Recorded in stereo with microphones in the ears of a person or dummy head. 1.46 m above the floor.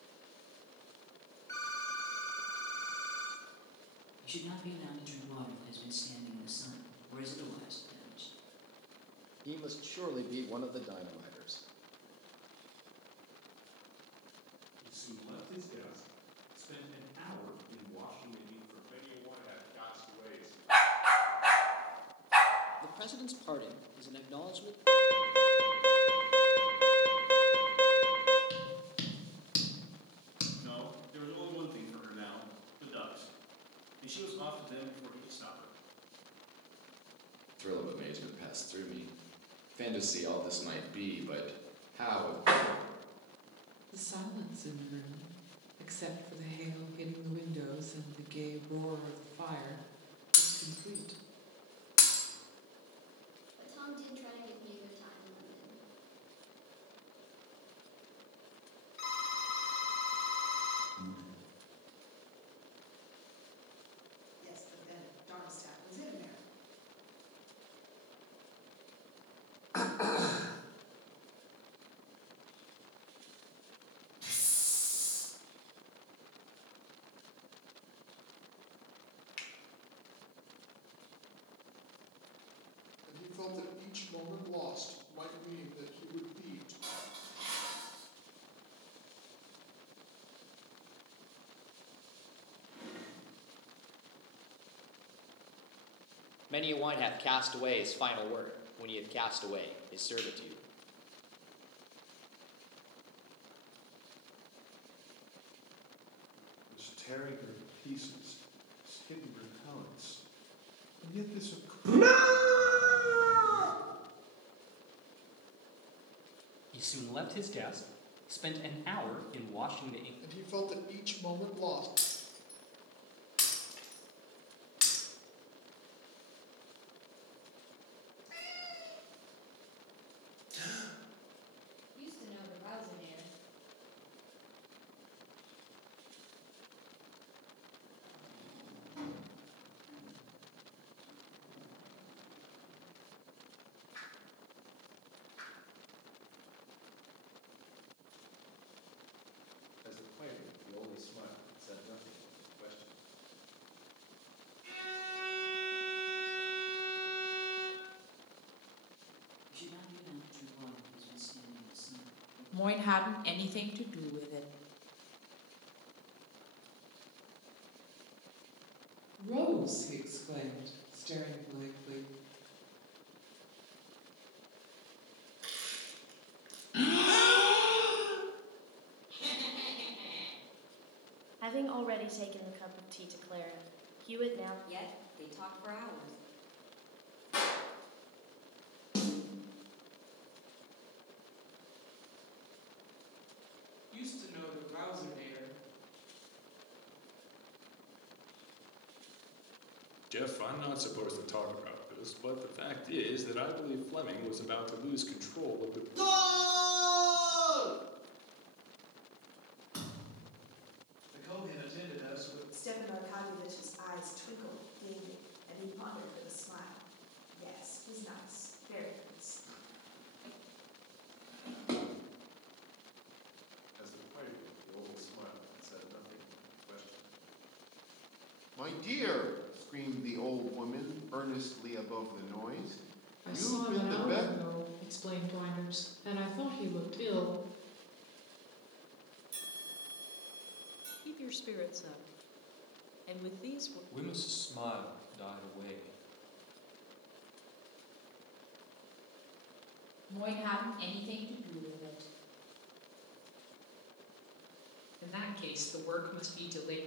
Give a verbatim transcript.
It should not be allowed to drink water that has been standing in the sun, or is otherwise damaged. He must surely be one of the dynamiters. He soon left his desk, spent an hour in Washington for anyone had God's ways. The President's pardon is an acknowledgement. No, there was only one thing for her now, the ducks. And she was off to them before he could stop her. A thrill of amazement passed through me. Fantasy all this might be, but how? The silence in the room, except for the hail hitting the windows and the gay roar of the fire, was complete. But Tom did try to give me a good time in London. Yes, but then Darmstadt was in there. Felt that each moment lost might mean that he would lead. Many a one hath cast away his final word, when he hath cast away his servitude. Was tearing her to pieces, was hidden her talents, and yet this He soon left his desk, spent an hour in washing the ink. And he felt that each moment lost. Used to know the rousing air. Moyne hadn't anything to do with it. Rose, he exclaimed, staring blankly. Having already taken the cup of tea to Clara, Hewitt now... Yet, they talked for hours. Used to know the Rousinator. Jeff, I'm not supposed to talk about this, but the fact is that I believe Fleming was about to lose control of the... Goal! The Kohen attended us with... Stepan Arkadyevich's eyes twinkled, gleaming, and he pondered with a smile. Yes, it was nice, very nice. My dear, screamed the old woman earnestly above the noise. I You've saw him an hour be- ago, explained Dwinders, and I thought he looked ill. Keep your spirits up. And with these... W- Wemyss's smile died away. Moyne hadn't anything to do with it. In that case, the work must be delayed.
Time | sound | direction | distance
1.5 | a phone ringing | 25° left (ahead or behind) | 0.8 m
4.2 | a man speaking | 60° left (ahead or behind) | 1.3 m
9.4 | a man speaking | 20° right (ahead or behind) | 0.5 m
14.8 | a man speaking | 45° right (ahead or behind) | 1.2 m
18.9 | a man speaking | 60° left (ahead or behind) | 2.5 m
20.7 | a dog barking | centre (ahead or behind) | 1.6 m
22.8 | a man speaking | 30° left (ahead or behind) | 0.5 m
24.9 | an alarm | 10° left (ahead or behind) | 0.7 m
28.5 | tapping | 60° left (ahead or behind) | 1.3 m
30.6 | a man speaking | 65° right (ahead or behind) | 2 m
37.6 | a man speaking | 40° right (ahead or behind) | 0.9 m
42.5 | a door slam | 25° right (ahead or behind) | 3.5 m
43.9 | a woman speaking | 45° right (ahead or behind) | 0.9 m
50.3 | breaking glass | 60° left (ahead or behind) | 1.6 m
53.6 | a woman speaking | 25° right (ahead or behind) | 2 m
59.0 | a phone ringing | 40° left (ahead or behind) | 1.5 m
61.0 | breathing | 30° right (ahead or behind) | 0.9 m
64.4 | a woman speaking | 70° left (ahead or behind) | 3.5 m
69.7 | throat clearing | 20° left (ahead or behind) | 0.6 m
74.2 | a hiss | 30° left (ahead or behind) | 2.5 m
79.4 | a finger snap | 55° left (ahead or behind) | 1.3 m
83.1 | a woman speaking | 75° left (ahead or behind) | 2.5 m
86.8 | dishes clattering | 25° right (ahead or behind) | 1.3 m
92.7 | a drawer | centre (ahead or behind) | 1.1 m
96.5 | a man speaking | 30° left (ahead or behind) | 0.6 m
100.2 | a finger snap | 15° left (ahead or behind) | 0.9 m
106.7 | a man speaking | 40° left (ahead or behind) | 0.9 m
111.8 | a scream | 75° right (ahead or behind) | 0.6 m
116.7 | a man speaking | 20° left (ahead or behind) | 0.8 m
120.2 | a woman speaking | 40° left (ahead or behind) | 1.0 m
122.0 | breaking glass | 50° left (ahead or behind) | 1.5 m
128.2 | a cat meowing | 60° left (ahead or behind) | 1.9 m
130.5 | a gasp | 50° right (ahead or behind) | 1.6 m
132.0 | a woman speaking | 35° left (ahead or behind) | 1.3 m
138.0 | a sliding door | 15° right (ahead or behind) | 3.5 m
143.9 | a whoosh | 20° left (ahead or behind) | 2.5 m
149.8 | a man speaking | 45° left (ahead or behind) | 1.2 m
154.6 | a violin | 50° right (ahead or behind) | 3 m
159.5 | a man speaking | 15° right (ahead or behind) | 3 m
162.5 | a woman speaking | 60° left (ahead or behind) | 0.6 m
169.2 | a woman speaking | 30° right (ahead or behind) | 1.4 m
175.4 | crushing | 65° right (ahead or behind) | 1.3 m
176.7 | a gasp | 60° left (ahead or behind) | 0.8 m
179.1 | laughter | 30° right (ahead or behind) | 3 m
181.4 | a woman speaking | 25° right (ahead or behind) | 0.6 m
184.7 | a woman speaking | 80° left | 2 m
187.3 | a gunshot | 65° left (ahead or behind) | 1.6 m
188.9 | a snare drum | 30° left (ahead or behind) | 1.2 m
193.9 | a woman speaking | 80° left | 2.5 m
200.1 | a man speaking | 55° left (ahead or behind) | 0.9 m
205.9 | a shout | 35° right (ahead or behind) | 2.5 m
209.7 | a thud | 15° left (ahead or behind) | 3.5 m
211.1 | a man speaking | 15° left (ahead or behind) | 3.5 m
212.5 | a woman speaking | 85° left | 1.1 m
219.4 | a drawer | 15° right (ahead or behind) | 1.3 m
223.8 | a man speaking | 85° left | 1.7 m
228.6 | a man speaking | 15° left (ahead or behind) | 0.9 m
233.2 | a woman speaking | 40° left (ahead or behind) | 1.0 m
239.3 | a bell | 40° right (ahead or behind) | 1.7 m
241.1 | a woman speaking | 75° left (ahead or behind) | 0.6 m
243.9 | a man speaking | 30° left (ahead or behind) | 1.0 m
250.1 | a woman speaking | 30° left (ahead or behind) | 1.7 m
255.0 | a woman speaking | 80° left | 1.5 m